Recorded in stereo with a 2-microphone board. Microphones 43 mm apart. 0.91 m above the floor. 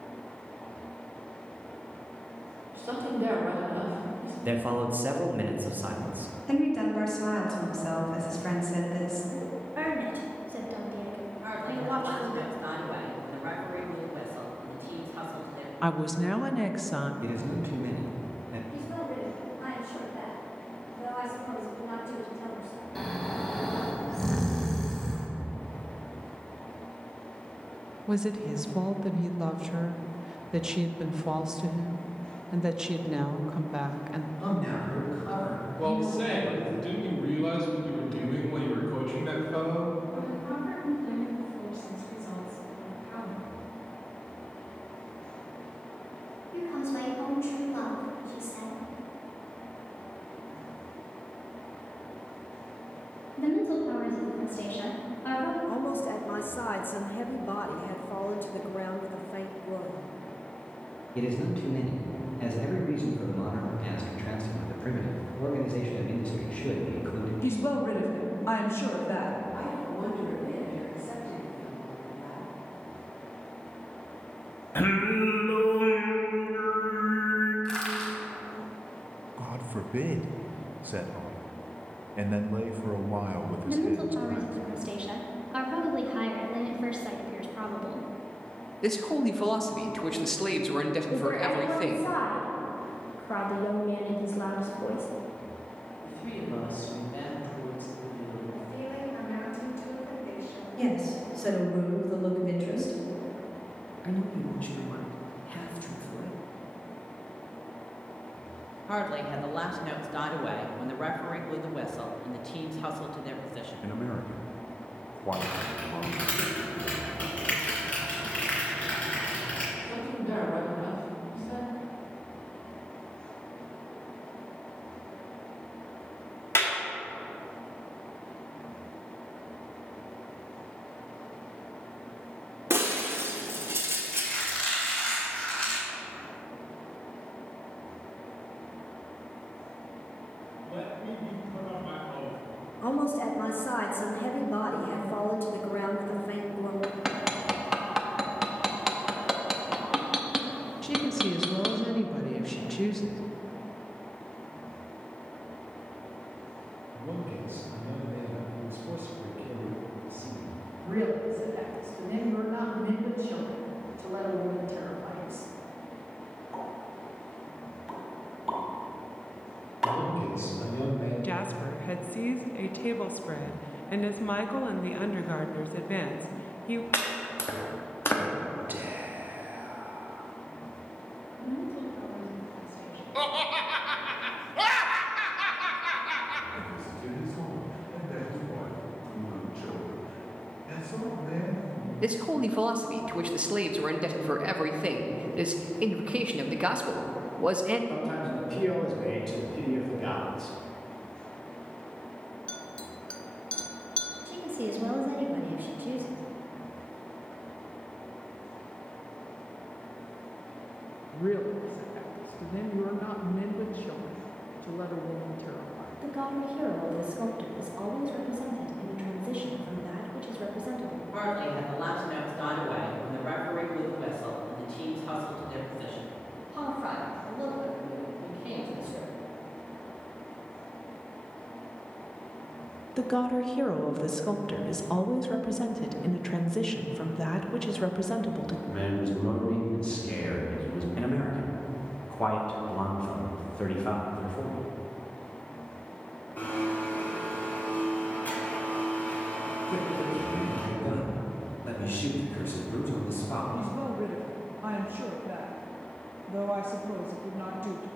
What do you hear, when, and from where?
2.7 s a woman speaking: 60° right (ahead or behind), 1.9 m
4.5 s a man speaking: 45° right (ahead or behind), 0.9 m
6.5 s a woman speaking: 10° left (ahead or behind), 2 m
9.3 s a woman speaking: 50° right (ahead or behind), 1.6 m
11.4 s a woman speaking: 65° right (ahead or behind), 1.7 m
15.8 s a woman speaking: centre (ahead or behind), 0.5 m
17.2 s a man speaking: 70° right (ahead or behind), 1.0 m
18.7 s a woman speaking: 70° left (ahead or behind), 3.5 m
22.9 s snoring: 5° left (ahead or behind), 0.9 m
28.1 s a woman speaking: 15° right (ahead or behind), 0.5 m
34.4 s a man speaking: 15° left (ahead or behind), 2 m
35.8 s a man speaking: 10° left (ahead or behind), 2 m
40.1 s a woman speaking: 20° left (ahead or behind), 3.5 m
46.5 s a woman speaking: 75° left (ahead or behind), 2.5 m
53.4 s a woman speaking: 50° left (ahead or behind), 1.4 m
55.7 s a woman speaking: 50° left (ahead or behind), 0.8 m
61.1 s a man speaking: 30° left (ahead or behind), 1.1 m
67.4 s a woman speaking: 80° left, 1.4 m
69.5 s a woman speaking: 50° left (ahead or behind), 2 m
74.8 s singing: 60° left (ahead or behind), 1.0 m
77.7 s crushing: 15° left (ahead or behind), 1.8 m
79.4 s a man speaking: 45° right (ahead or behind), 0.6 m
83.7 s a woman speaking: 25° right (ahead or behind), 1.2 m
88.8 s a man speaking: 5° left (ahead or behind), 0.8 m
91.1 s a woman speaking: 65° left (ahead or behind), 0.7 m
96.0 s a woman speaking: 45° left (ahead or behind), 2 m
98.5 s a woman speaking: 85° left, 3.5 m
100.8 s a woman speaking: 10° left (ahead or behind), 2.5 m
104.0 s a man speaking: 30° left (ahead or behind), 0.9 m
108.9 s a woman speaking: 10° left (ahead or behind), 0.7 m
113.8 s a man speaking: 35° left (ahead or behind), 0.6 m
115.3 s typing on a keyboard: 40° left (ahead or behind), 3 m
119.7 s a woman speaking: 65° left (ahead or behind), 3.5 m
126.5 s a clap: 75° left (ahead or behind), 1.3 m
132.7 s breaking glass: 75° right (ahead or behind), 1.1 m
134.1 s a squeak: 30° left (ahead or behind), 2.5 m
140.7 s a man speaking: 20° left (ahead or behind), 3 m
142.8 s a woman speaking: 50° left (ahead or behind), 1.2 m
146.8 s hammering: 10° right (ahead or behind), 0.7 m
150.8 s a woman speaking: 5° left (ahead or behind), 0.9 m
156.9 s a man speaking: 60° right (ahead or behind), 1.3 m
160.8 s a woman speaking: 75° right (ahead or behind), 2.5 m
166.5 s a pop: 10° right (ahead or behind), 2.5 m
169.8 s a man speaking: 80° left, 1.9 m
171.2 s a woman speaking: 40° left (ahead or behind), 0.5 m
176.9 s chopping: 70° left (ahead or behind), 1.1 m
178.7 s whispering: 50° right (ahead or behind), 0.9 m
181.4 s a woman speaking: 60° left (ahead or behind), 2.0 m
183.2 s laughter: centre (ahead or behind), 0.9 m
186.5 s a man speaking: 20° left (ahead or behind), 2.5 m
192.0 s a man speaking: 30° right (ahead or behind), 0.7 m
197.9 s a man speaking: 10° left (ahead or behind), 2 m
202.5 s a clink: 25° left (ahead or behind), 0.6 m
204.2 s a woman speaking: 50° right (ahead or behind), 1.1 m
211.1 s a woman speaking: 40° left (ahead or behind), 0.5 m
216.0 s a woman speaking: 30° right (ahead or behind), 1.4 m
221.1 s a woman speaking: 30° left (ahead or behind), 2.5 m
226.5 s a man speaking: 20° right (ahead or behind), 1.6 m
233.0 s a woman speaking: 10° left (ahead or behind), 0.7 m
238.7 s a man speaking: 25° left (ahead or behind), 1.8 m
241.0 s a man speaking: 25° left (ahead or behind), 0.9 m
246.4 s a blender: 45° left (ahead or behind), 1.7 m
249.7 s a man speaking: 60° left (ahead or behind), 1.6 m
253.5 s a woman speaking: 55° right (ahead or behind), 0.7 m